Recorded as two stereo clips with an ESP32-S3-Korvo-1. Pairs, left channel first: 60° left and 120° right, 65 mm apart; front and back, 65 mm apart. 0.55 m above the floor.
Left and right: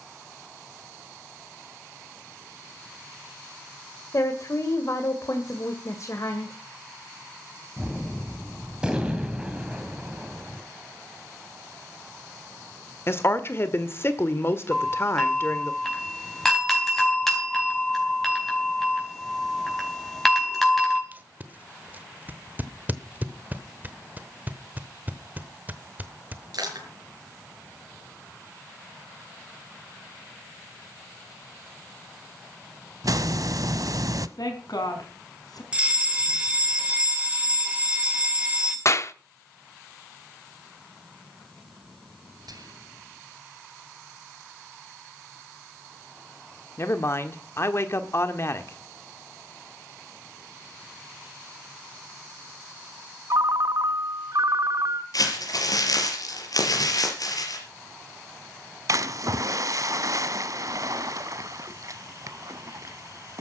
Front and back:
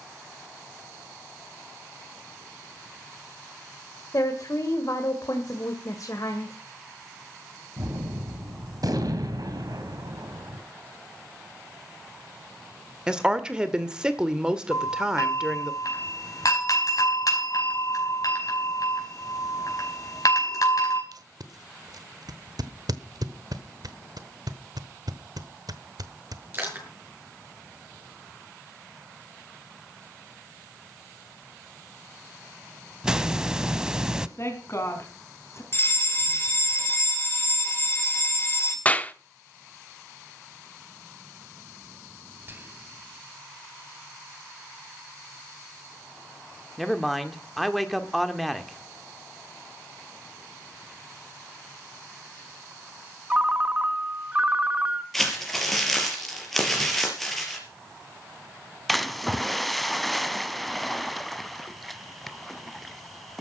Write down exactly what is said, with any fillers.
There are three vital points of weakness, Your Highness. As Archer had been sickly most of the time during the... Thank God. Never mind. I wake up automatic.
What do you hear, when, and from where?
4.1 s a woman speaking: 25° left, 2 m
7.8 s a gunshot: 165° left, 3 m
13.1 s a woman speaking: 105° left, 1.8 m
14.7 s a doorbell: 25° right, 5 m
21.1 s tape being pulled: 175° left, 1.1 m
26.5 s crushing: 120° right, 6.5 m
33.0 s a hiss: 100° right, 0.7 m
34.4 s a woman speaking: 45° left, 4.5 m
35.7 s a fire alarm: 50° right, 3.5 m
38.9 s a clap: 55° left, 0.7 m
42.5 s whispering: 120° right, 3 m
46.8 s a man speaking: 90° left, 1.6 m
53.3 s a ringtone: 115° right, 1.0 m
55.1 s crumpling: 85° left, 4.5 m
58.9 s a splash: 90° right, 1.0 m